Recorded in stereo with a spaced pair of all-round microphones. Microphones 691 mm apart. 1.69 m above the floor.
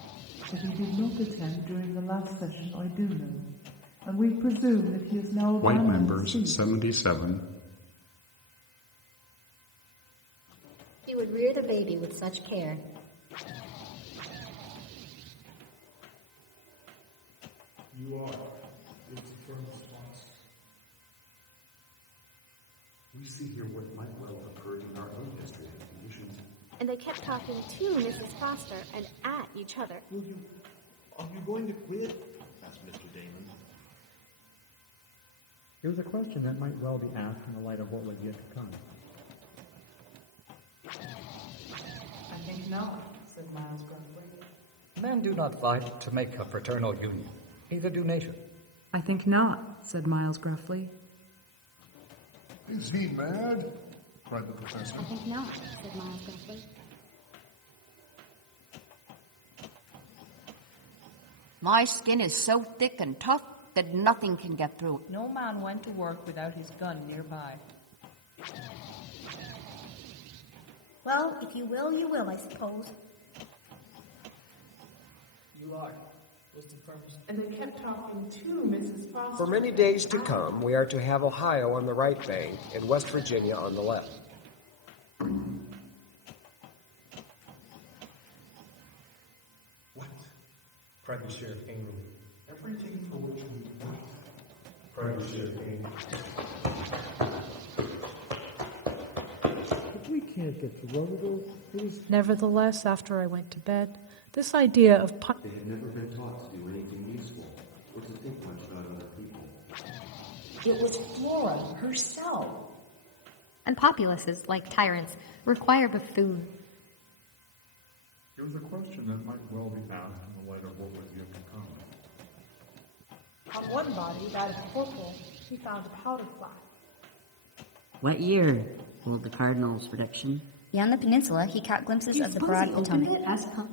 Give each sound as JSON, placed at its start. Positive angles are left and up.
{"t": 0.5, "sound": "a woman speaking", "side_deg": 5, "distance_m": 2.0}
{"t": 5.6, "sound": "a man speaking", "side_deg": 25, "distance_m": 1.3}
{"t": 11.1, "sound": "a woman speaking", "side_deg": -70, "distance_m": 1.7}
{"t": 17.9, "sound": "a man speaking", "side_deg": -15, "distance_m": 6.0}
{"t": 23.1, "sound": "a man speaking", "side_deg": 25, "distance_m": 4.5}
{"t": 26.8, "sound": "a woman speaking", "side_deg": -65, "distance_m": 0.8}
{"t": 30.1, "sound": "a man speaking", "side_deg": 10, "distance_m": 3.0}
{"t": 35.8, "sound": "a man speaking", "side_deg": 60, "distance_m": 1.3}
{"t": 42.3, "sound": "a woman speaking", "side_deg": -60, "distance_m": 4.0}
{"t": 45.0, "sound": "a man speaking", "side_deg": -60, "distance_m": 1.2}
{"t": 48.9, "sound": "a woman speaking", "side_deg": -20, "distance_m": 0.9}
{"t": 52.7, "sound": "a man speaking", "side_deg": 45, "distance_m": 2.0}
{"t": 55.0, "sound": "a woman speaking", "side_deg": -5, "distance_m": 2.0}
{"t": 61.6, "sound": "a woman speaking", "side_deg": -40, "distance_m": 0.6}
{"t": 65.1, "sound": "a woman speaking", "side_deg": 40, "distance_m": 1.2}
{"t": 71.0, "sound": "a woman speaking", "side_deg": 40, "distance_m": 1.5}
{"t": 75.5, "sound": "a man speaking", "side_deg": -60, "distance_m": 3.5}
{"t": 77.3, "sound": "a woman speaking", "side_deg": -55, "distance_m": 5.0}
{"t": 79.4, "sound": "a man speaking", "side_deg": 65, "distance_m": 1.0}
{"t": 85.2, "sound": "knocking", "side_deg": 75, "distance_m": 5.5}
{"t": 90.0, "sound": "a man speaking", "side_deg": -15, "distance_m": 4.0}
{"t": 92.5, "sound": "a man speaking", "side_deg": -55, "distance_m": 9.0}
{"t": 93.8, "sound": "a man speaking", "side_deg": 70, "distance_m": 10.0}
{"t": 95.8, "sound": "footsteps", "side_deg": -50, "distance_m": 5.0}
{"t": 99.9, "sound": "a man speaking", "side_deg": 15, "distance_m": 1.1}
{"t": 102.1, "sound": "a woman speaking", "side_deg": -70, "distance_m": 0.6}
{"t": 105.4, "sound": "a man speaking", "side_deg": 20, "distance_m": 3.5}
{"t": 110.7, "sound": "a woman speaking", "side_deg": -50, "distance_m": 2.5}
{"t": 113.7, "sound": "a woman speaking", "side_deg": 35, "distance_m": 0.6}
{"t": 118.4, "sound": "a man speaking", "side_deg": -60, "distance_m": 2.5}
{"t": 123.5, "sound": "a woman speaking", "side_deg": 50, "distance_m": 1.3}
{"t": 128.0, "sound": "a man speaking", "side_deg": -25, "distance_m": 0.6}
{"t": 130.7, "sound": "a woman speaking", "side_deg": 40, "distance_m": 0.7}
{"t": 132.1, "sound": "a woman speaking", "side_deg": -20, "distance_m": 2.5}